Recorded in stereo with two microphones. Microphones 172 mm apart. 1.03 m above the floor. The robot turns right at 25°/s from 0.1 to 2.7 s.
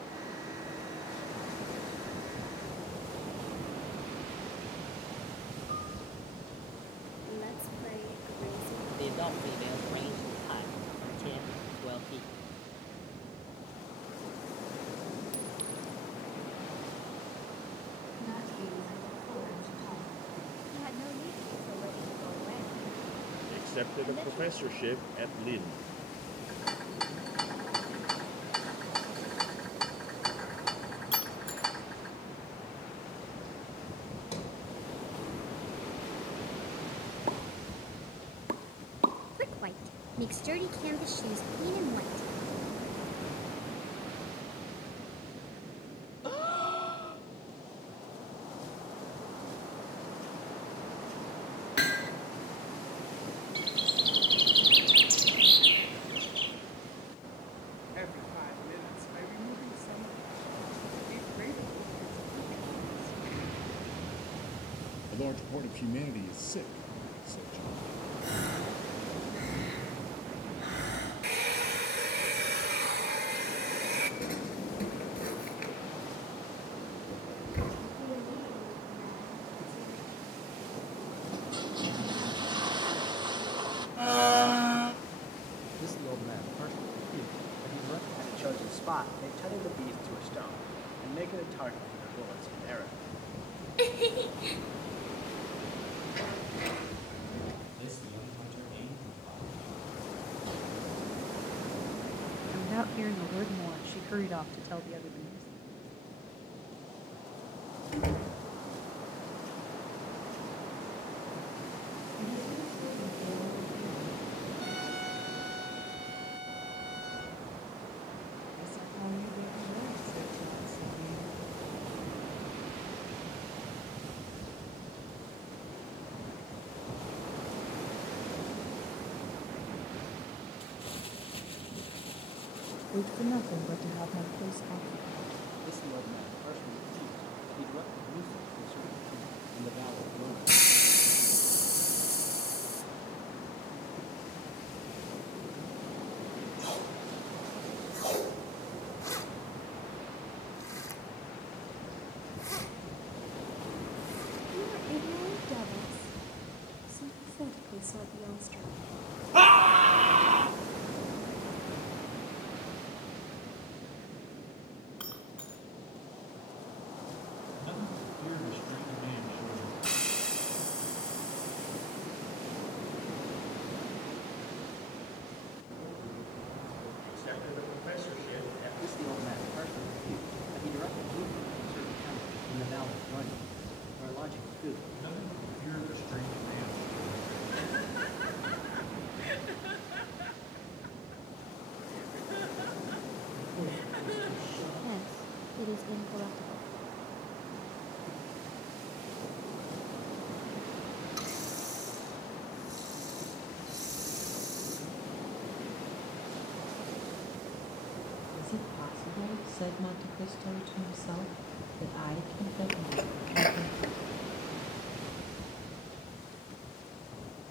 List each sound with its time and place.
5.7 s a piano: 80° left, 3 m
7.3 s a woman speaking: 65° left (ahead or behind), 2 m
9.0 s a man speaking: 35° left (ahead or behind), 1.0 m
15.3 s a clink: 45° right (ahead or behind), 1.9 m
18.2 s a woman speaking: 10° left (ahead or behind), 6.5 m
20.7 s a woman speaking: 10° right (ahead or behind), 1.3 m
23.5 s a man speaking: 55° right (ahead or behind), 0.8 m
26.5 s a rattle: 5° left (ahead or behind), 0.6 m
31.1 s breaking glass: 35° left (ahead or behind), 1.1 m
34.3 s a sliding door: 40° left (ahead or behind), 2 m
37.3 s a pop: 55° right (ahead or behind), 0.9 m
39.4 s a woman speaking: 65° right (ahead or behind), 0.6 m
46.2 s a gasp: 30° left (ahead or behind), 1.4 m
51.8 s hammering: 85° left, 2 m
53.5 s a bird: 30° right (ahead or behind), 0.9 m
58.0 s a woman speaking: 70° right (ahead or behind), 1.8 m
63.2 s an explosion: 75° right (ahead or behind), 10 m
65.1 s a man speaking: 50° left (ahead or behind), 1.0 m
68.2 s a gasp: 85° left, 6 m
71.2 s a hair dryer: 75° right (ahead or behind), 1.5 m
74.2 s a drawer: 55° left (ahead or behind), 3.5 m
77.8 s a woman speaking: 60° right (ahead or behind), 9 m
81.3 s a toilet flushing: 25° right (ahead or behind), 0.6 m
84.0 s a blender: 10° right (ahead or behind), 1.4 m
85.8 s a man speaking: 20° left (ahead or behind), 0.8 m
88.2 s a man speaking: 5° right (ahead or behind), 1.8 m
93.8 s a giggle: 65° left (ahead or behind), 1.4 m
96.1 s a sliding door: 65° left (ahead or behind), 8 m
97.6 s a man speaking: 35° right (ahead or behind), 8 m
100.4 s a whoosh: 30° right (ahead or behind), 9 m
102.5 s a woman speaking: 15° right (ahead or behind), 1.2 m
107.9 s a door slam: 50° left (ahead or behind), 3.5 m
112.2 s a woman speaking: 55° right (ahead or behind), 8 m
114.6 s a trumpet: 80° right, 7.5 m
118.6 s a woman speaking: 55° right (ahead or behind), 1.8 m
130.6 s crumpling: 30° left (ahead or behind), 1.3 m
132.9 s a woman speaking: 25° left (ahead or behind), 1.0 m
135.6 s a man speaking: 35° right (ahead or behind), 1.5 m
140.5 s a hiss: 65° left (ahead or behind), 1.1 m
146.6 s tape being pulled: 40° left (ahead or behind), 5.5 m
149.0 s keys jangling: 20° left (ahead or behind), 1.8 m
154.5 s a woman speaking: 10° right (ahead or behind), 2 m
159.3 s a scream: 40° right (ahead or behind), 0.7 m
165.0 s breaking glass: 5° left (ahead or behind), 3 m
167.6 s a man speaking: 35° left (ahead or behind), 6 m
169.8 s a hiss: 5° left (ahead or behind), 1.4 m
175.7 s a man speaking: 50° right (ahead or behind), 9.5 m
177.0 s a man speaking: 80° left, 6 m
178.8 s a man speaking: 5° right (ahead or behind), 3 m
185.0 s a man speaking: 25° left (ahead or behind), 7 m
187.5 s laughter: 75° right (ahead or behind), 2.5 m
193.3 s a man speaking: 60° right (ahead or behind), 3.5 m
194.8 s a woman speaking: 20° right (ahead or behind), 0.8 m
201.2 s a running tap: 20° right (ahead or behind), 8 m
208.4 s a woman speaking: 30° left (ahead or behind), 2 m
212.7 s a sneeze: 55° left (ahead or behind), 1.2 m